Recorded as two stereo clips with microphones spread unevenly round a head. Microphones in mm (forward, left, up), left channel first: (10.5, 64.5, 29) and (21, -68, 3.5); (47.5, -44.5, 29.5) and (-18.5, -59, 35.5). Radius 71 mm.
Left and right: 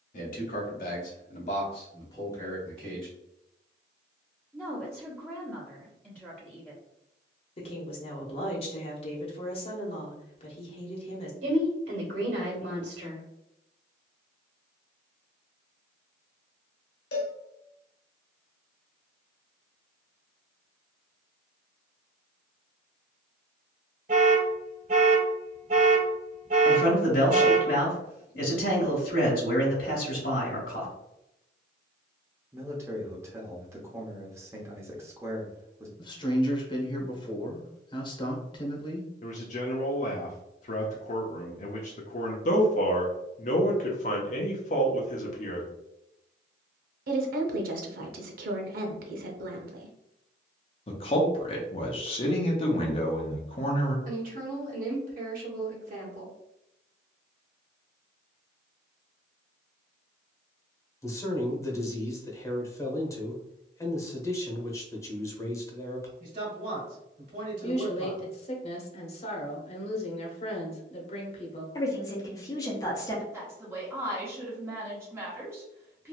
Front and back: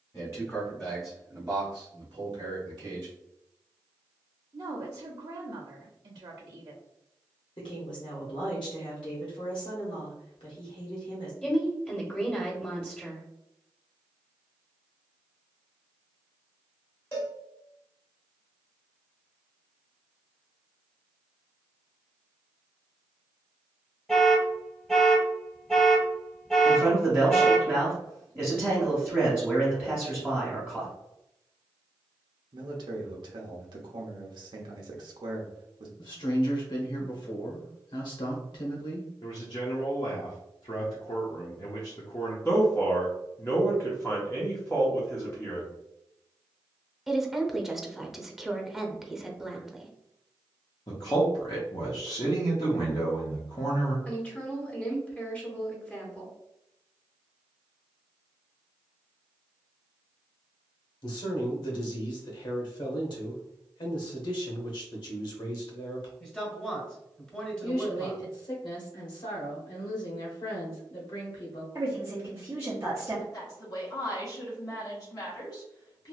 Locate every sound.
0.1 s a man speaking: 80° left, 1.2 m; by 3.1 s straight behind, 1.3 m
4.5 s a woman speaking: 165° right, 1.1 m
7.6 s a woman speaking: 50° left, 1.0 m
11.4 s a woman speaking: 65° right, 1.6 m
17.1 s a cowbell: 90° left, 1.1 m
24.1 s an alarm: 70° right, 1.8 m
26.6 s a man speaking: 115° left, 1.2 m
32.5 s a man speaking: 160° right, 0.8 m
36.0 s a man speaking: 35° left, 1.0 m
39.2 s a man speaking: 65° left, 0.6 m
42.5 s a man speaking: 90° left, 0.8 m
47.1 s a woman speaking: 80° right, 0.8 m
50.9 s a man speaking: 70° left, 0.7 m
54.0 s a woman speaking: 60° right, 1.5 m
61.0 s a man speaking: 25° left, 0.9 m
66.2 s a man speaking: 60° right, 1.6 m
67.6 s a woman speaking: 50° left, 0.9 m
71.8 s a woman speaking: 140° left, 0.7 m
73.3 s a woman speaking: 10° right, 1.2 m